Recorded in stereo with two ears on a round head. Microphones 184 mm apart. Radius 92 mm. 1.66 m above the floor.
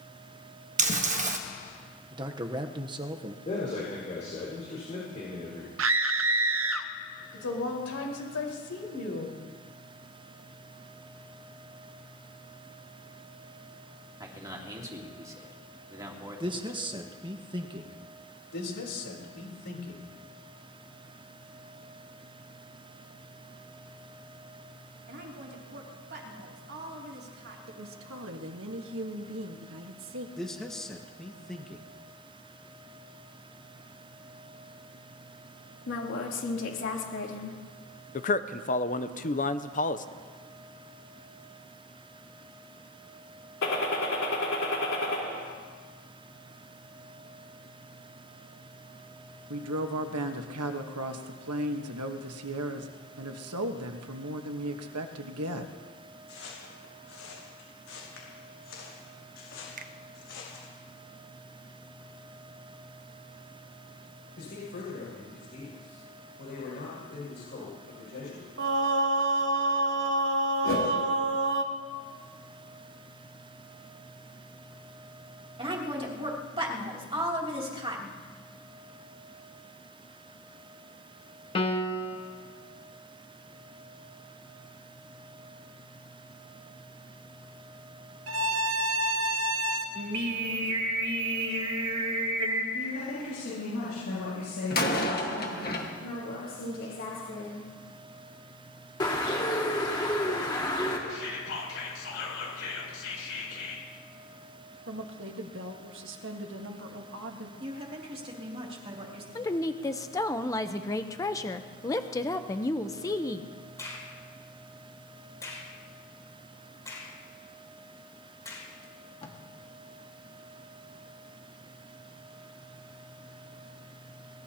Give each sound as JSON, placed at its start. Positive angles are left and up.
{"t": 0.8, "sound": "chewing", "side_deg": -40, "distance_m": 1.2}
{"t": 2.1, "sound": "a man speaking", "side_deg": -20, "distance_m": 1.0}
{"t": 3.5, "sound": "a man speaking", "side_deg": 35, "distance_m": 4.5}
{"t": 5.8, "sound": "a scream", "side_deg": -70, "distance_m": 0.7}
{"t": 7.3, "sound": "a woman speaking", "side_deg": 85, "distance_m": 4.5}
{"t": 14.2, "sound": "a man speaking", "side_deg": -15, "distance_m": 3.0}
{"t": 16.4, "sound": "a man speaking", "side_deg": -25, "distance_m": 1.5}
{"t": 18.5, "sound": "a man speaking", "side_deg": 85, "distance_m": 4.0}
{"t": 25.1, "sound": "a woman speaking", "side_deg": -50, "distance_m": 3.0}
{"t": 27.7, "sound": "a woman speaking", "side_deg": -70, "distance_m": 1.5}
{"t": 30.4, "sound": "a man speaking", "side_deg": 5, "distance_m": 1.6}
{"t": 35.9, "sound": "a woman speaking", "side_deg": 65, "distance_m": 3.0}
{"t": 38.1, "sound": "a man speaking", "side_deg": 40, "distance_m": 0.6}
{"t": 43.6, "sound": "a gunshot", "side_deg": 75, "distance_m": 4.0}
{"t": 49.5, "sound": "a woman speaking", "side_deg": -85, "distance_m": 1.3}
{"t": 56.3, "sound": "footsteps", "side_deg": 75, "distance_m": 6.5}
{"t": 59.8, "sound": "a finger snap", "side_deg": -40, "distance_m": 0.7}
{"t": 64.4, "sound": "a man speaking", "side_deg": 55, "distance_m": 6.5}
{"t": 68.6, "sound": "singing", "side_deg": -60, "distance_m": 0.8}
{"t": 70.6, "sound": "a whoosh", "side_deg": 70, "distance_m": 5.0}
{"t": 75.6, "sound": "a woman speaking", "side_deg": -30, "distance_m": 3.0}
{"t": 81.5, "sound": "a piano", "side_deg": 25, "distance_m": 1.1}
{"t": 88.3, "sound": "a violin", "side_deg": -70, "distance_m": 1.1}
{"t": 90.0, "sound": "singing", "side_deg": -60, "distance_m": 2.5}
{"t": 92.7, "sound": "a woman speaking", "side_deg": 80, "distance_m": 8.5}
{"t": 94.7, "sound": "a door slam", "side_deg": 50, "distance_m": 1.5}
{"t": 96.0, "sound": "a woman speaking", "side_deg": 70, "distance_m": 4.0}
{"t": 99.0, "sound": "a bird", "side_deg": 20, "distance_m": 2.0}
{"t": 101.1, "sound": "whispering", "side_deg": 80, "distance_m": 7.5}
{"t": 104.9, "sound": "a woman speaking", "side_deg": -65, "distance_m": 1.5}
{"t": 107.6, "sound": "a woman speaking", "side_deg": -30, "distance_m": 3.0}
{"t": 109.3, "sound": "a woman speaking", "side_deg": 15, "distance_m": 0.8}
{"t": 113.8, "sound": "a crack", "side_deg": 15, "distance_m": 6.5}
{"t": 118.8, "sound": "tape being pulled", "side_deg": 25, "distance_m": 1.6}